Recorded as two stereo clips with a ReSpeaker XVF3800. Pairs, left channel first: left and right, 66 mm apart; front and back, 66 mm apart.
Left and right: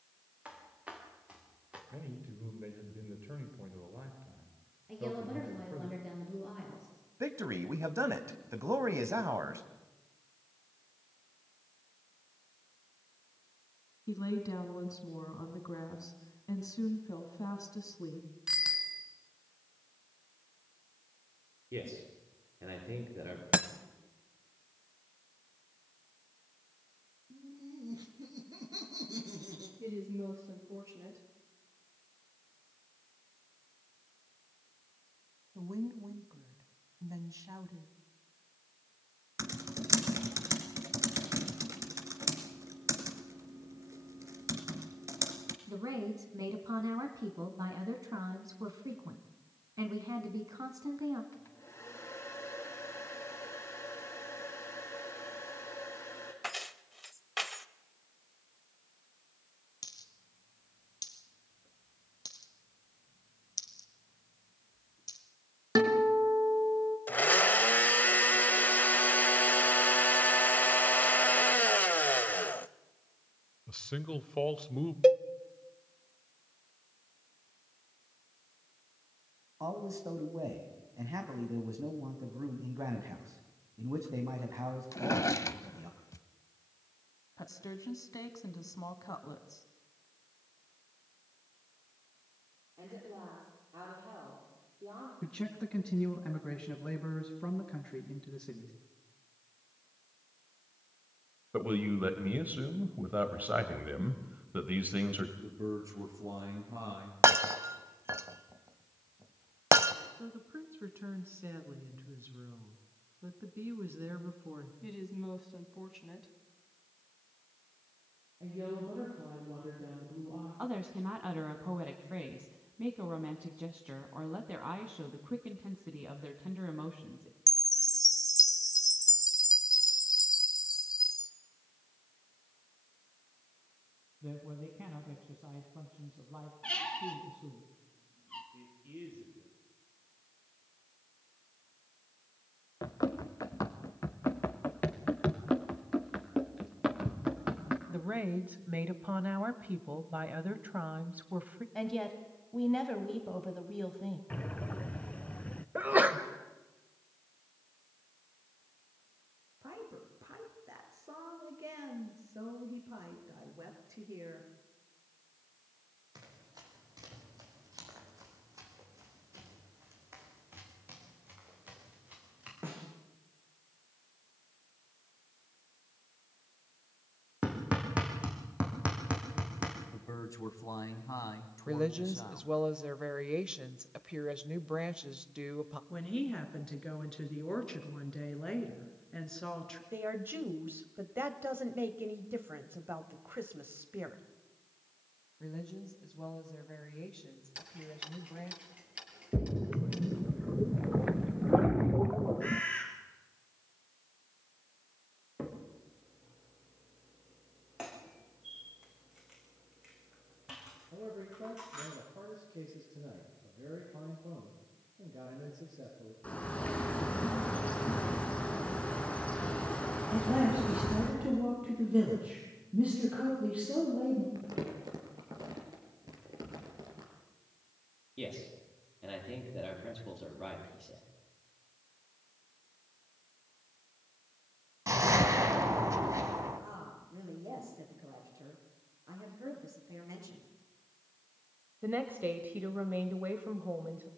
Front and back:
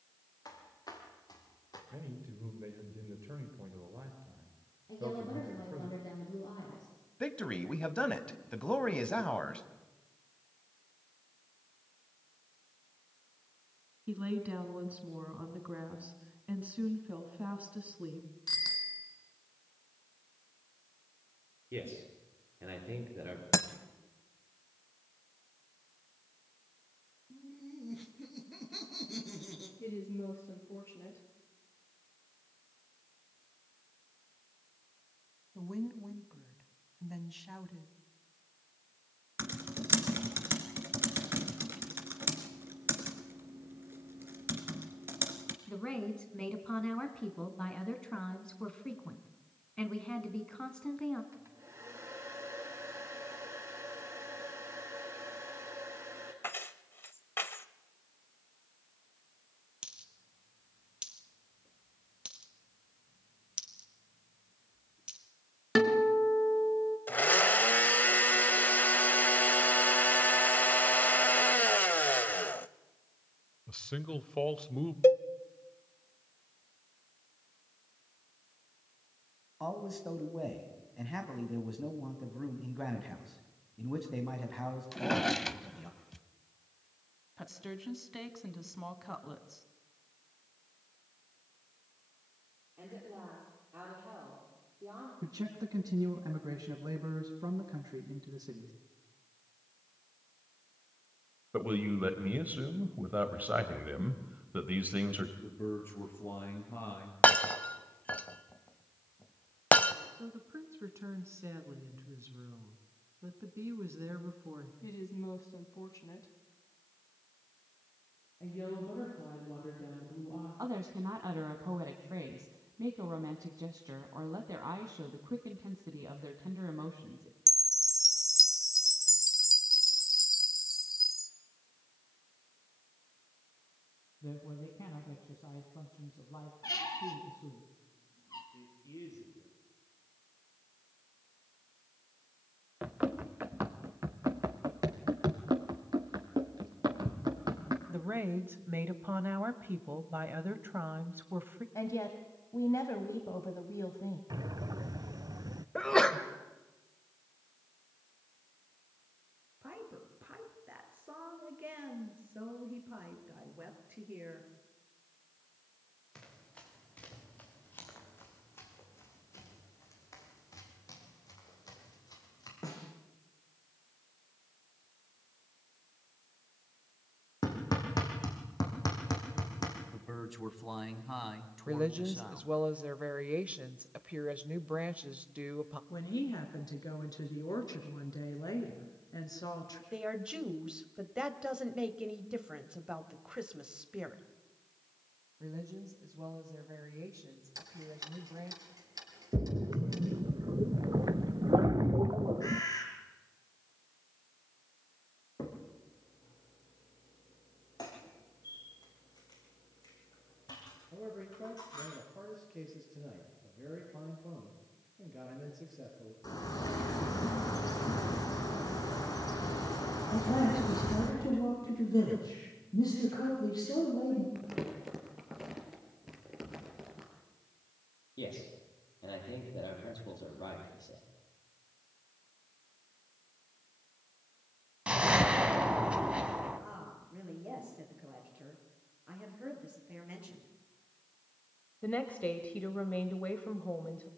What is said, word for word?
Many to whom they had been the turning point of a lifetime A felt yellow that even butterfly further. wandered down the blue aisles. Victory, we have done it. The glory is ours. He lay down once more on the grass, and soon fell fast asleep. Yes, and I think that I've It is most unfortunate. The wind whimpered and then shouted. The raids made upon our people by other tribes were frequent, and we had to be constantly on. A single false move. All was stowed away, and happily there was no want of room in Granite House, in which they might have housed all the people of the island. Cut sturgeon steaks into small cutlets. And at last, out of hell, beyond to check the continual emigration of laborers from the country into the cities. But will you let me assume, without reciting them, that these things are... The birds were flying high. So the prince returned sadly into his room, but the bee was there before him. It is most unfortunate. A yellow butterfly wandered down the blue aisle. Others cannot utter a poetic phrase, make a romantic gesture, or let their eyes show the quick intensity of their tender emotions. Therefore, they cannot exercise functions of life to assume. It is a good. The raids made upon our people by other tribes were free. And yet, we never weep over the real thing. Piper, pipe that song again. So he piped, I wept to hear. Birds were flying high. Religions, as well as their variations, appear as new branches do upon. When he happened to go into the orchard one day later and saw tr- they are Jews, but that doesn't make any difference about the Christmas spirit. Religions, as well as their variations, appear as new branches. However, he fought one of the hardest cases tonight, a very fine phone, and got him in successfully. At last we started to walk to the village. Mister Coakley so laden. Yes, and I think that our principals are right, he said. Ah, really, yes, said the coadjutor. I have heard this affair mentioned. The next day, Tito remained away from home until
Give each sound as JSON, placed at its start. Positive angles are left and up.
{"t": 0.5, "sound": "footsteps", "azimuth_deg": -20, "distance_m": 6.5}
{"t": 1.9, "sound": "a man speaking", "azimuth_deg": -140, "distance_m": 5.0}
{"t": 4.9, "sound": "a woman speaking", "azimuth_deg": -5, "distance_m": 6.5}
{"t": 7.2, "sound": "a man speaking", "azimuth_deg": -70, "distance_m": 2.0}
{"t": 14.1, "sound": "a woman speaking", "azimuth_deg": 115, "distance_m": 3.5}
{"t": 18.5, "sound": "a bicycle bell", "azimuth_deg": -5, "distance_m": 2.5}
{"t": 21.7, "sound": "a man speaking", "azimuth_deg": -130, "distance_m": 6.0}
{"t": 23.5, "sound": "breaking glass", "azimuth_deg": -25, "distance_m": 0.9}
{"t": 27.3, "sound": "laughter", "azimuth_deg": -90, "distance_m": 5.5}
{"t": 29.8, "sound": "a woman speaking", "azimuth_deg": -50, "distance_m": 5.5}
{"t": 35.5, "sound": "a woman speaking", "azimuth_deg": -95, "distance_m": 1.8}
{"t": 39.4, "sound": "typing on a keyboard", "azimuth_deg": -125, "distance_m": 1.9}
{"t": 45.7, "sound": "a woman speaking", "azimuth_deg": -80, "distance_m": 3.0}
{"t": 51.3, "sound": "a hair dryer", "azimuth_deg": 135, "distance_m": 3.0}
{"t": 56.4, "sound": "keys jangling", "azimuth_deg": 5, "distance_m": 0.8}
{"t": 59.8, "sound": "a dropped coin", "azimuth_deg": 105, "distance_m": 1.6}
{"t": 65.8, "sound": "a guitar", "azimuth_deg": -95, "distance_m": 4.0}
{"t": 67.1, "sound": "a blender", "azimuth_deg": 45, "distance_m": 0.6}
{"t": 73.7, "sound": "a man speaking", "azimuth_deg": 45, "distance_m": 0.9}
{"t": 75.0, "sound": "a cowbell", "azimuth_deg": -20, "distance_m": 0.8}
{"t": 79.6, "sound": "a man speaking", "azimuth_deg": -90, "distance_m": 2.5}
{"t": 84.9, "sound": "a drawer", "azimuth_deg": 85, "distance_m": 0.9}
{"t": 87.4, "sound": "a woman speaking", "azimuth_deg": 90, "distance_m": 2.0}
{"t": 92.8, "sound": "a woman speaking", "azimuth_deg": -115, "distance_m": 8.5}
{"t": 95.2, "sound": "a man speaking", "azimuth_deg": 165, "distance_m": 3.0}
{"t": 101.5, "sound": "a man speaking", "azimuth_deg": -135, "distance_m": 1.8}
{"t": 105.4, "sound": "a man speaking", "azimuth_deg": -55, "distance_m": 5.0}
{"t": 107.2, "sound": "breaking glass", "azimuth_deg": -60, "distance_m": 1.1}
{"t": 110.2, "sound": "a woman speaking", "azimuth_deg": -135, "distance_m": 3.0}
{"t": 114.8, "sound": "a woman speaking", "azimuth_deg": -5, "distance_m": 2.0}
{"t": 118.4, "sound": "a woman speaking", "azimuth_deg": -60, "distance_m": 7.5}
{"t": 120.6, "sound": "a woman speaking", "azimuth_deg": -150, "distance_m": 2.0}
{"t": 127.5, "sound": "a chime", "azimuth_deg": 95, "distance_m": 1.2}
{"t": 134.2, "sound": "a man speaking", "azimuth_deg": -20, "distance_m": 3.0}
{"t": 136.6, "sound": "a squeak", "azimuth_deg": 20, "distance_m": 3.0}
{"t": 138.5, "sound": "a man speaking", "azimuth_deg": -30, "distance_m": 7.0}
{"t": 142.8, "sound": "running footsteps", "azimuth_deg": 110, "distance_m": 1.9}
{"t": 147.9, "sound": "a woman speaking", "azimuth_deg": -140, "distance_m": 1.5}
{"t": 151.8, "sound": "a woman speaking", "azimuth_deg": 5, "distance_m": 2.0}
{"t": 154.3, "sound": "breathing", "azimuth_deg": 160, "distance_m": 0.6}
{"t": 155.8, "sound": "a sneeze", "azimuth_deg": -70, "distance_m": 1.3}
{"t": 159.6, "sound": "a woman speaking", "azimuth_deg": -120, "distance_m": 4.5}
{"t": 166.2, "sound": "running footsteps", "azimuth_deg": -75, "distance_m": 8.5}
{"t": 172.6, "sound": "a snare drum", "azimuth_deg": -30, "distance_m": 6.0}
{"t": 177.4, "sound": "hammering", "azimuth_deg": -20, "distance_m": 5.5}
{"t": 179.9, "sound": "a man speaking", "azimuth_deg": 90, "distance_m": 2.5}
{"t": 181.7, "sound": "a woman speaking", "azimuth_deg": -145, "distance_m": 0.9}
{"t": 185.9, "sound": "a woman speaking", "azimuth_deg": 10, "distance_m": 4.0}
{"t": 189.9, "sound": "a woman speaking", "azimuth_deg": -115, "distance_m": 1.8}
{"t": 195.4, "sound": "a woman speaking", "azimuth_deg": 165, "distance_m": 2.0}
{"t": 197.6, "sound": "ticking", "azimuth_deg": -155, "distance_m": 3.0}
{"t": 199.3, "sound": "a splash", "azimuth_deg": -165, "distance_m": 0.8}
{"t": 202.4, "sound": "a bird", "azimuth_deg": 20, "distance_m": 5.5}
{"t": 205.4, "sound": "a crack", "azimuth_deg": -10, "distance_m": 7.5}
{"t": 210.9, "sound": "a man speaking", "azimuth_deg": -95, "distance_m": 5.5}
{"t": 216.2, "sound": "a bird", "azimuth_deg": 25, "distance_m": 6.0}
{"t": 220.1, "sound": "a man speaking", "azimuth_deg": -20, "distance_m": 8.5}
{"t": 224.3, "sound": "crumpling", "azimuth_deg": -95, "distance_m": 4.0}
{"t": 228.2, "sound": "a man speaking", "azimuth_deg": 0, "distance_m": 9.0}
{"t": 234.9, "sound": "a whoosh", "azimuth_deg": -110, "distance_m": 2.5}
{"t": 236.6, "sound": "a woman speaking", "azimuth_deg": -110, "distance_m": 6.5}
{"t": 241.8, "sound": "a woman speaking", "azimuth_deg": -55, "distance_m": 1.7}